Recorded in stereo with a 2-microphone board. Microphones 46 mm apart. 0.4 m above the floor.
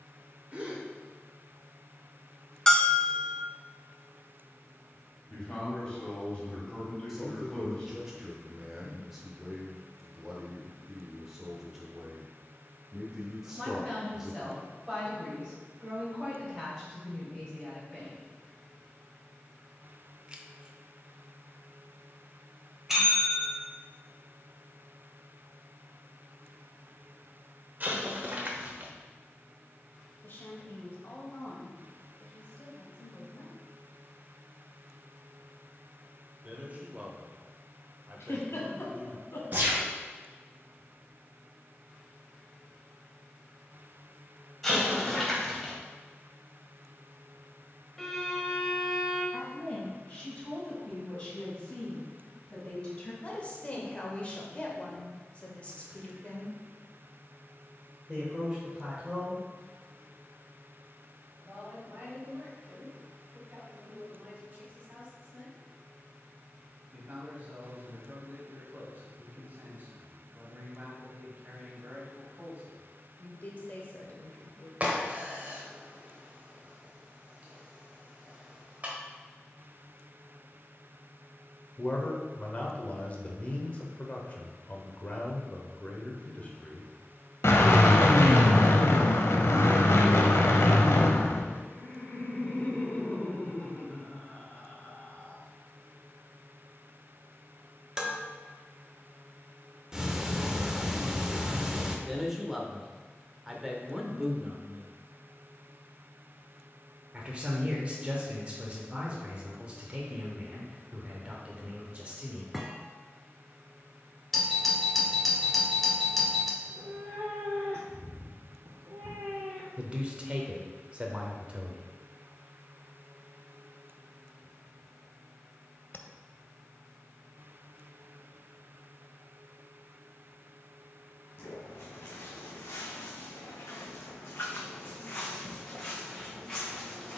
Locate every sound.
0.5 s a gasp: 35° right (ahead or behind), 1.2 m
2.7 s a bell: 15° left (ahead or behind), 0.6 m
5.3 s a man speaking: 20° left (ahead or behind), 2.5 m
7.1 s a man speaking: 10° right (ahead or behind), 0.9 m
13.5 s a woman speaking: 5° left (ahead or behind), 2.5 m
20.3 s keys jangling: 25° right (ahead or behind), 0.6 m
22.9 s a bell: 5° right (ahead or behind), 1.8 m
27.8 s an explosion: 45° right (ahead or behind), 1.0 m
30.2 s a woman speaking: 55° left (ahead or behind), 1.4 m
36.4 s a man speaking: 35° right (ahead or behind), 1.1 m
38.2 s a giggle: 70° left (ahead or behind), 1.6 m
39.5 s a gunshot: 45° right (ahead or behind), 1.9 m
44.6 s an explosion: 5° left (ahead or behind), 2 m
48.0 s a violin: 5° left (ahead or behind), 1.0 m
49.3 s a woman speaking: 25° left (ahead or behind), 2.5 m
53.2 s a woman speaking: 30° left (ahead or behind), 1.3 m
58.1 s a man speaking: 20° right (ahead or behind), 1.4 m
61.4 s a woman speaking: 40° right (ahead or behind), 2.5 m
66.9 s a man speaking: 40° right (ahead or behind), 2 m
73.2 s a woman speaking: 40° left (ahead or behind), 1.1 m
74.8 s a crack: 35° right (ahead or behind), 1.3 m
81.8 s a man speaking: 30° left (ahead or behind), 1.1 m
87.4 s a drill: 75° left (ahead or behind), 0.7 m
91.7 s laughter: 30° left (ahead or behind), 1.3 m
98.0 s dishes clattering: 20° right (ahead or behind), 0.9 m
99.9 s ticking: 15° right (ahead or behind), 0.7 m
102.1 s a man speaking: 10° right (ahead or behind), 0.9 m
107.1 s a man speaking: 30° right (ahead or behind), 1.1 m
112.5 s a thud: 5° right (ahead or behind), 0.7 m
114.3 s a doorbell: 5° left (ahead or behind), 1.2 m
116.6 s a cat meowing: 70° right (ahead or behind), 1.6 m
119.8 s a man speaking: 30° right (ahead or behind), 1.0 m
125.9 s tapping: 45° left (ahead or behind), 0.5 m
131.4 s footsteps: 60° left (ahead or behind), 2.5 m; by 137.2 s 5° left (ahead or behind), 2.5 m